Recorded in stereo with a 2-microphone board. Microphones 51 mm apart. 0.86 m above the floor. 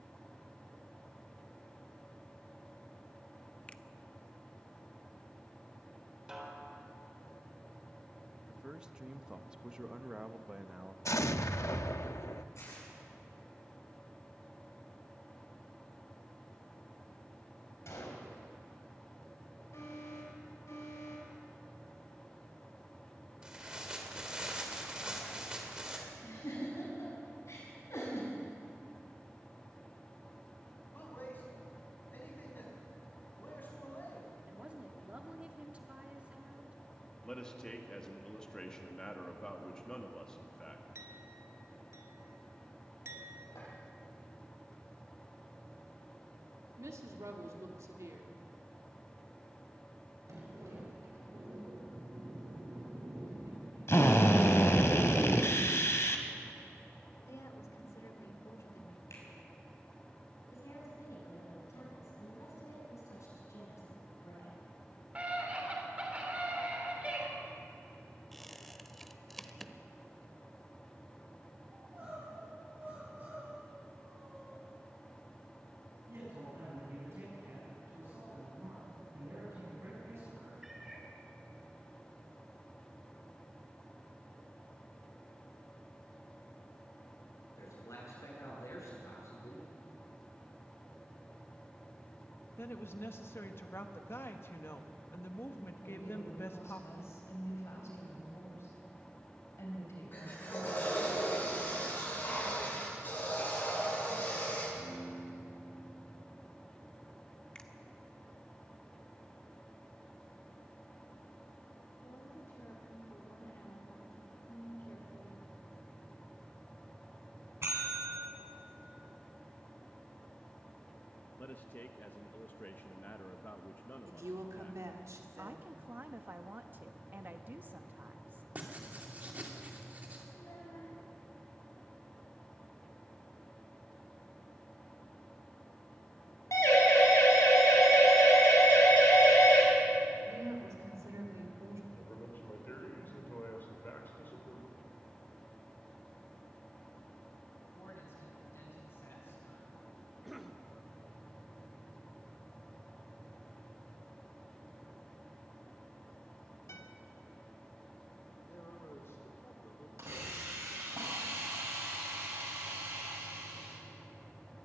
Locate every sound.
3.7 s a finger snap: 25° left (ahead or behind), 0.5 m
6.3 s a snare drum: 10° right (ahead or behind), 3.5 m
8.5 s a man speaking: 15° right (ahead or behind), 0.9 m
11.1 s an explosion: 70° left (ahead or behind), 0.7 m
12.6 s tearing paper: 65° left (ahead or behind), 9 m
17.9 s a gunshot: 65° left (ahead or behind), 3 m
19.7 s an alarm: 70° left (ahead or behind), 5 m
23.4 s tearing paper: 15° right (ahead or behind), 3 m
26.2 s a giggle: 65° left (ahead or behind), 7.5 m
30.9 s a man speaking: 35° left (ahead or behind), 5 m
34.5 s a woman speaking: 25° right (ahead or behind), 2 m
37.2 s a man speaking: 15° left (ahead or behind), 1.9 m
41.0 s a clink: 60° right (ahead or behind), 2 m
43.5 s chopping: 65° left (ahead or behind), 9.5 m
46.8 s a woman speaking: 75° right (ahead or behind), 2 m
50.3 s a sliding door: 80° right, 5.5 m
53.9 s a drill: 60° left (ahead or behind), 2 m
57.2 s a woman speaking: 75° left (ahead or behind), 2 m
59.1 s a finger snap: 70° left (ahead or behind), 6 m
60.5 s a woman speaking: 80° left, 9.5 m
65.2 s a scream: 25° right (ahead or behind), 3.5 m
68.3 s a squeak: 5° left (ahead or behind), 0.9 m
71.7 s crying: 35° right (ahead or behind), 7 m
76.1 s a man speaking: 55° right (ahead or behind), 6.5 m
80.6 s a cat meowing: 10° right (ahead or behind), 3.5 m
87.6 s a man speaking: 85° left, 9 m
92.6 s a woman speaking: 50° left (ahead or behind), 1.4 m
95.8 s a woman speaking: 60° left (ahead or behind), 4.5 m
100.1 s a drill: 40° left (ahead or behind), 8 m
104.8 s a guitar: 55° left (ahead or behind), 4 m
107.5 s a finger snap: 20° left (ahead or behind), 1.2 m
112.0 s a woman speaking: 60° left (ahead or behind), 2.5 m
117.6 s a bell: 55° right (ahead or behind), 3 m
121.4 s a man speaking: 35° left (ahead or behind), 0.7 m
124.1 s a woman speaking: 70° right (ahead or behind), 1.9 m
125.4 s a woman speaking: 40° right (ahead or behind), 1.0 m
128.6 s writing: 35° right (ahead or behind), 2.5 m
130.3 s a child speaking: 60° left (ahead or behind), 5.5 m
136.5 s a siren: 85° left, 5.5 m; by 139.6 s 70° left (ahead or behind), 4.5 m
140.2 s a woman speaking: 75° right (ahead or behind), 3 m
141.9 s a man speaking: 40° left (ahead or behind), 3 m
147.7 s a man speaking: 55° left (ahead or behind), 5 m
150.2 s a cough: centre (ahead or behind), 0.9 m
156.7 s a guitar: 70° left (ahead or behind), 1.9 m
158.5 s a man speaking: 55° left (ahead or behind), 3 m
160.0 s a hiss: 65° right (ahead or behind), 6 m